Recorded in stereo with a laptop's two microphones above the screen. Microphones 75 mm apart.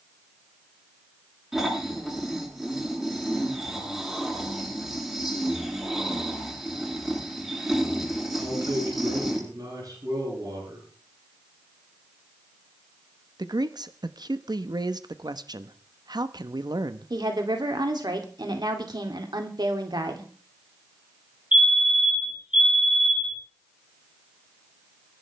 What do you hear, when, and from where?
1.5 s snoring: 5° right (ahead or behind), 9.5 m
8.4 s a man speaking: 55° right (ahead or behind), 9.5 m
13.4 s a man speaking: 65° right (ahead or behind), 1.1 m
17.1 s a woman speaking: 70° right (ahead or behind), 3 m
21.5 s a fire alarm: 15° right (ahead or behind), 4.5 m